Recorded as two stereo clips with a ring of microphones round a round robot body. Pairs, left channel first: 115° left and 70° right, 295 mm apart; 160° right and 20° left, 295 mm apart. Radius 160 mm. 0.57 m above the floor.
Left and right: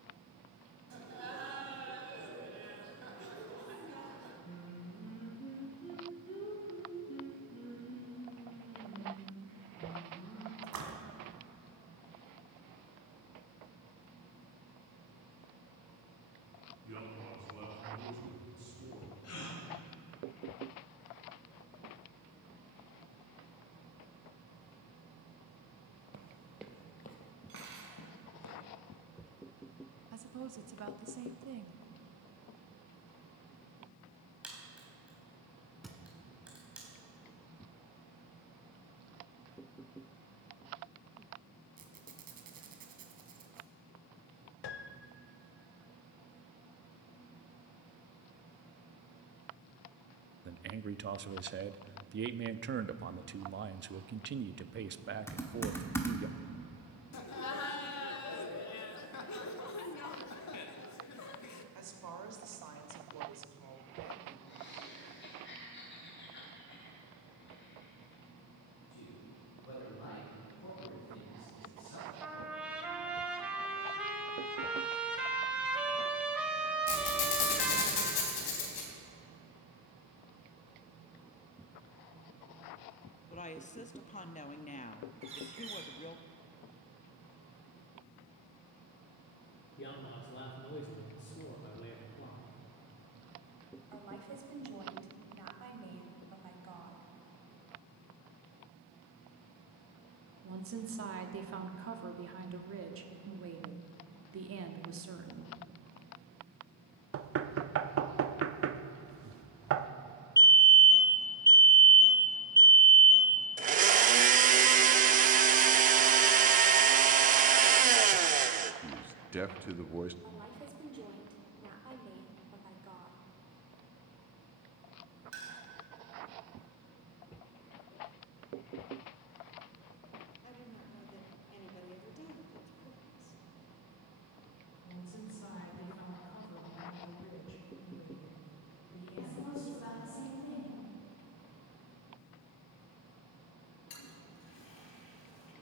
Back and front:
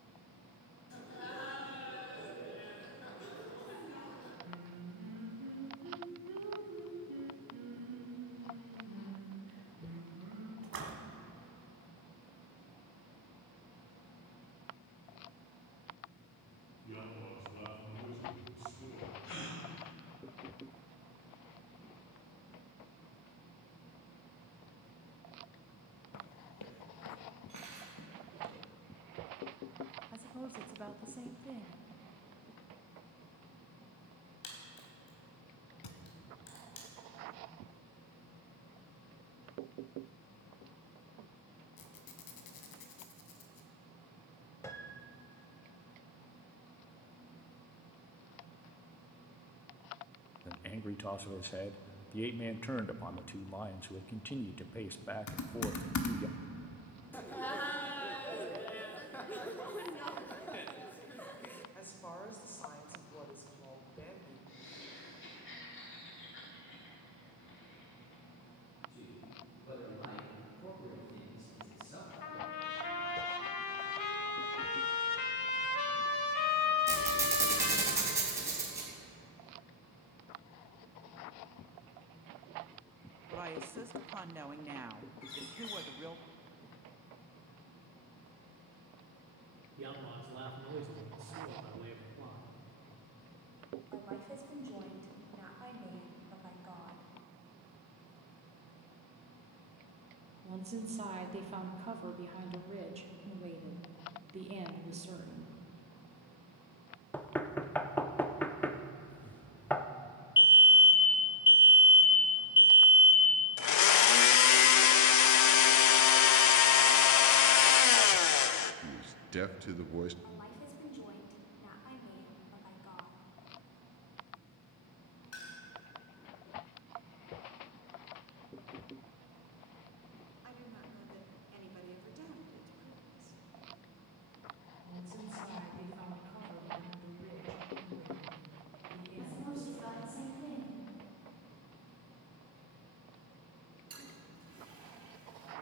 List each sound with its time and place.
0.9 s laughter: 110° right, 4 m
4.5 s singing: 40° left, 2.5 m
10.6 s a splash: 30° right, 2.5 m
16.8 s a man speaking: 90° right, 6 m
19.2 s a gasp: 155° left, 3.5 m
26.1 s running footsteps: 125° right, 1.4 m; by 28.5 s 145° left, 3 m
27.5 s cutlery clinking: 45° right, 3.5 m
30.1 s a woman speaking: 60° right, 0.8 m
34.4 s a crack: 155° right, 3.5 m
35.8 s a thud: 155° right, 1.7 m
41.8 s a squeak: 130° right, 1.9 m
44.6 s a piano: 120° left, 0.7 m
50.5 s a man speaking: 80° right, 0.7 m
55.3 s typing on a keyboard: 165° right, 1.3 m
57.1 s laughter: 120° left, 1.1 m
61.8 s a woman speaking: 75° right, 2 m
64.5 s laughter: 160° left, 1.5 m
68.9 s a man speaking: 135° left, 5.5 m
72.2 s a trumpet: 155° right, 1.6 m
76.9 s a squeak: 105° left, 4 m
83.3 s a woman speaking: 95° left, 0.8 m
85.2 s a bird: 135° right, 2.5 m
89.8 s a man speaking: 60° left, 1.6 m
93.9 s a woman speaking: 60° right, 3 m
100.4 s a woman speaking: 40° right, 1.3 m
107.1 s knocking: 75° right, 0.8 m
110.4 s a fire alarm: 165° left, 1.6 m
113.6 s a blender: 130° right, 0.6 m
118.8 s a man speaking: 15° left, 0.7 m
120.2 s a woman speaking: 140° right, 1.9 m
125.3 s a clink: 115° right, 3.5 m
130.4 s a woman speaking: 45° left, 2 m
134.8 s a woman speaking: 70° left, 2.5 m
139.2 s a woman speaking: 120° left, 5.5 m
143.9 s a toilet flushing: 100° left, 3.5 m